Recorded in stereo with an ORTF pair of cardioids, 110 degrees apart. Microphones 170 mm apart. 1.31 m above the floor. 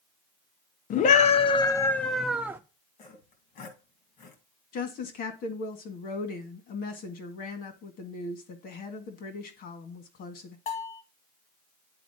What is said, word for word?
No! Just as Captain Wilson rode in, a messenger ran up with the news that the head of the British column was close at hand.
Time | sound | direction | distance
0.9 | a scream | 60° left | 0.8 m
3.0 | sawing | 70° left | 2 m
4.7 | a woman speaking | 65° left | 2.0 m
10.7 | a bell | 50° left | 1.4 m